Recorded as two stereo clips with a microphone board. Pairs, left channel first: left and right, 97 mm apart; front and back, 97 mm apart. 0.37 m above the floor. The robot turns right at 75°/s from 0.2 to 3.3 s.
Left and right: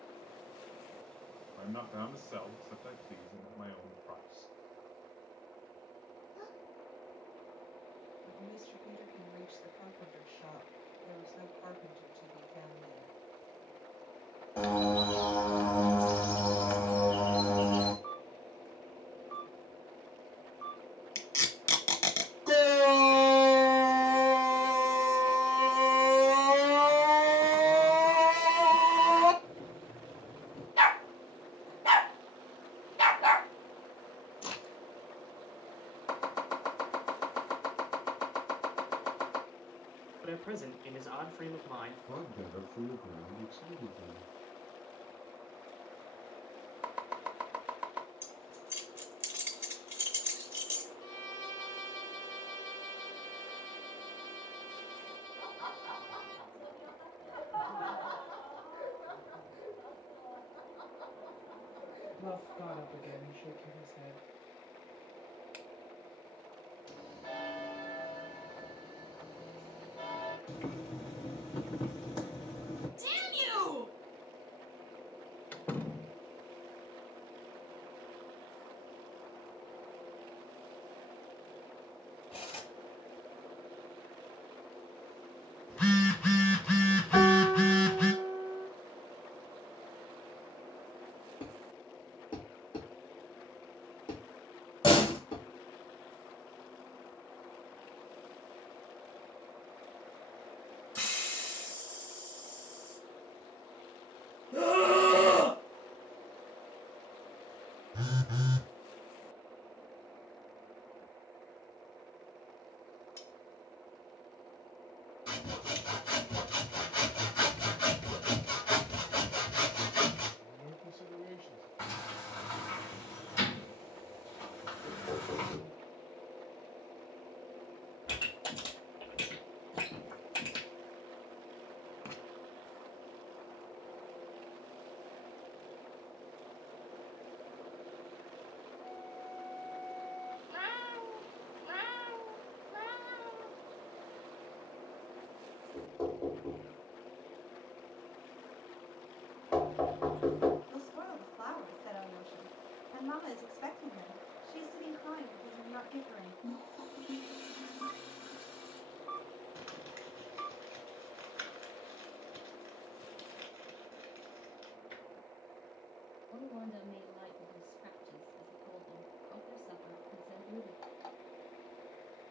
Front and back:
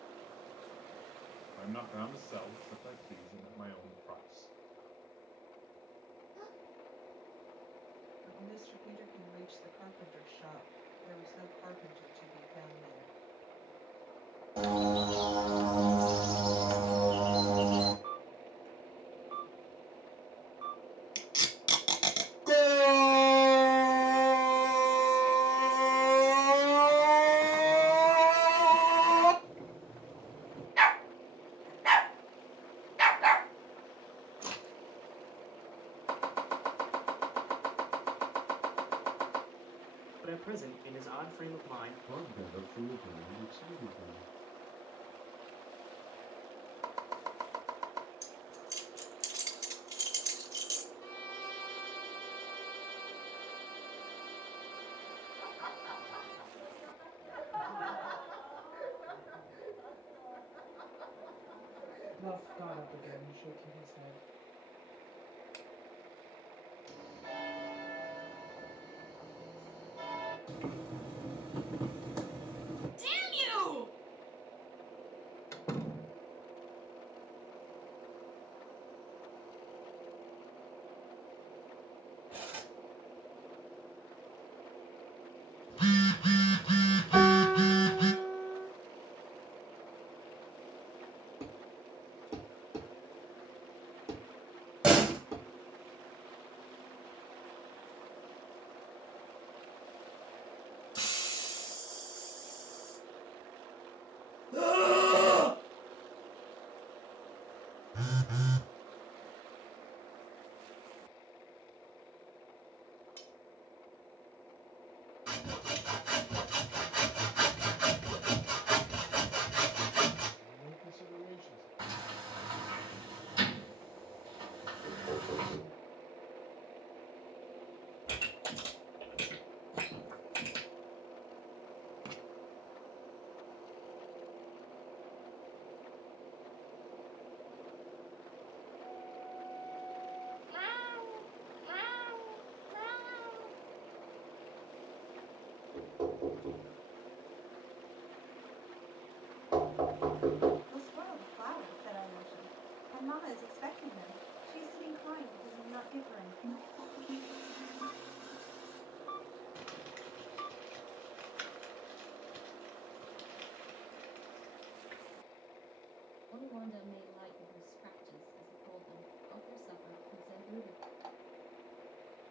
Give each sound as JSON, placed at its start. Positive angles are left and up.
{"t": 1.6, "sound": "a man speaking", "azimuth_deg": -95, "distance_m": 1.2}
{"t": 6.3, "sound": "a gasp", "azimuth_deg": 150, "distance_m": 2.5}
{"t": 8.2, "sound": "a woman speaking", "azimuth_deg": 95, "distance_m": 2.0}
{"t": 14.6, "sound": "a bird", "azimuth_deg": 155, "distance_m": 0.8}
{"t": 18.0, "sound": "a camera shutter", "azimuth_deg": 140, "distance_m": 0.9}
{"t": 21.1, "sound": "tape being pulled", "azimuth_deg": 35, "distance_m": 0.7}
{"t": 22.5, "sound": "a shout", "azimuth_deg": -30, "distance_m": 0.9}
{"t": 29.4, "sound": "boiling", "azimuth_deg": 100, "distance_m": 2.0}
{"t": 30.8, "sound": "a dog barking", "azimuth_deg": 95, "distance_m": 1.4}
{"t": 34.4, "sound": "a crack", "azimuth_deg": 115, "distance_m": 1.5}
{"t": 36.1, "sound": "chopping", "azimuth_deg": 125, "distance_m": 2.0}
{"t": 40.2, "sound": "a man speaking", "azimuth_deg": -165, "distance_m": 0.9}
{"t": 42.1, "sound": "a man speaking", "azimuth_deg": 140, "distance_m": 1.7}
{"t": 46.8, "sound": "chopping", "azimuth_deg": -155, "distance_m": 0.6}
{"t": 48.2, "sound": "keys jangling", "azimuth_deg": -145, "distance_m": 0.7}
{"t": 51.0, "sound": "a violin", "azimuth_deg": 55, "distance_m": 1.1}
{"t": 55.4, "sound": "laughter", "azimuth_deg": 80, "distance_m": 1.4}
{"t": 62.2, "sound": "a woman speaking", "azimuth_deg": 130, "distance_m": 1.4}
{"t": 65.5, "sound": "a finger snap", "azimuth_deg": -35, "distance_m": 0.7}
{"t": 66.9, "sound": "a bell", "azimuth_deg": 125, "distance_m": 3.0}
{"t": 70.5, "sound": "boiling", "azimuth_deg": 130, "distance_m": 2.5}
{"t": 73.0, "sound": "a shout", "azimuth_deg": -105, "distance_m": 1.4}
{"t": 75.5, "sound": "a door slam", "azimuth_deg": 30, "distance_m": 0.6}
{"t": 82.3, "sound": "cutlery clinking", "azimuth_deg": 110, "distance_m": 3.0}
{"t": 85.7, "sound": "a phone buzzing", "azimuth_deg": 10, "distance_m": 0.9}
{"t": 87.1, "sound": "a piano", "azimuth_deg": 110, "distance_m": 2.5}
{"t": 91.4, "sound": "a thud", "azimuth_deg": 120, "distance_m": 1.5}
{"t": 94.8, "sound": "a door slam", "azimuth_deg": 100, "distance_m": 1.2}
{"t": 101.0, "sound": "a hiss", "azimuth_deg": 25, "distance_m": 1.2}
{"t": 104.5, "sound": "a scream", "azimuth_deg": 155, "distance_m": 2.5}
{"t": 107.9, "sound": "a phone buzzing", "azimuth_deg": -130, "distance_m": 0.7}
{"t": 113.2, "sound": "cutlery clinking", "azimuth_deg": 50, "distance_m": 0.8}
{"t": 115.3, "sound": "sawing", "azimuth_deg": 105, "distance_m": 2.0}
{"t": 120.4, "sound": "a man speaking", "azimuth_deg": 20, "distance_m": 1.0}
{"t": 121.8, "sound": "a sliding door", "azimuth_deg": 145, "distance_m": 1.5}
{"t": 124.8, "sound": "knocking", "azimuth_deg": 130, "distance_m": 1.4}
{"t": 128.1, "sound": "a pop", "azimuth_deg": 130, "distance_m": 1.9}
{"t": 132.1, "sound": "writing", "azimuth_deg": 145, "distance_m": 0.6}
{"t": 138.8, "sound": "a flute", "azimuth_deg": 0, "distance_m": 1.2}
{"t": 140.5, "sound": "a cat meowing", "azimuth_deg": -150, "distance_m": 0.7}
{"t": 145.7, "sound": "knocking", "azimuth_deg": 165, "distance_m": 0.7}
{"t": 150.7, "sound": "a woman speaking", "azimuth_deg": 130, "distance_m": 2.5}
{"t": 156.4, "sound": "a toilet flushing", "azimuth_deg": 110, "distance_m": 2.5}
{"t": 157.8, "sound": "a camera shutter", "azimuth_deg": 25, "distance_m": 0.5}
{"t": 159.6, "sound": "crumpling", "azimuth_deg": -130, "distance_m": 1.4}
{"t": 164.9, "sound": "tapping", "azimuth_deg": 115, "distance_m": 3.0}
{"t": 166.3, "sound": "a woman speaking", "azimuth_deg": 35, "distance_m": 1.2}
{"t": 170.8, "sound": "an alarm clock", "azimuth_deg": 135, "distance_m": 1.1}